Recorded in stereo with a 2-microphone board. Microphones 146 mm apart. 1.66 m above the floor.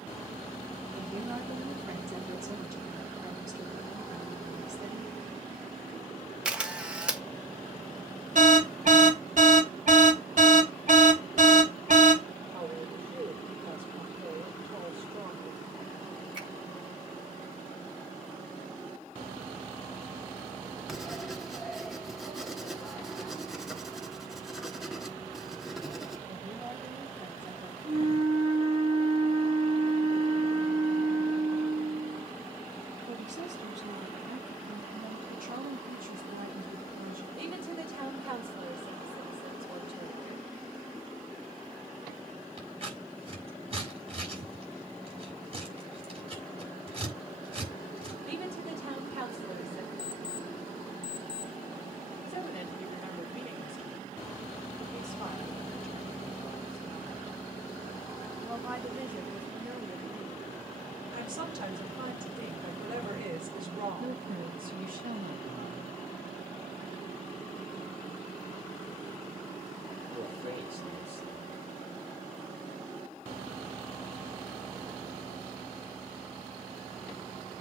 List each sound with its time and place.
0.9 s a woman speaking: 20° right (ahead or behind), 4 m
6.5 s a camera shutter: 5° right (ahead or behind), 1.2 m
8.3 s an alarm: 60° right (ahead or behind), 2.5 m
12.5 s a woman speaking: 40° right (ahead or behind), 6 m
16.3 s a finger snap: 35° right (ahead or behind), 5.5 m
20.9 s writing: centre (ahead or behind), 1.3 m
26.3 s a woman speaking: 45° right (ahead or behind), 4 m
27.8 s a flute: 45° right (ahead or behind), 5 m
33.1 s a woman speaking: 55° right (ahead or behind), 3 m
35.3 s a woman speaking: 75° right (ahead or behind), 1.4 m
37.3 s a woman speaking: 40° right (ahead or behind), 5.5 m
42.6 s scissors: 40° right (ahead or behind), 4.5 m
48.2 s a woman speaking: 50° right (ahead or behind), 6 m
50.0 s an alarm clock: 30° left (ahead or behind), 0.8 m
52.1 s a woman speaking: 45° right (ahead or behind), 6 m
58.4 s a woman speaking: 10° right (ahead or behind), 1.2 m
61.1 s a woman speaking: 35° right (ahead or behind), 4.5 m
64.0 s a woman speaking: 75° right (ahead or behind), 2 m
70.1 s a man speaking: 40° right (ahead or behind), 3.5 m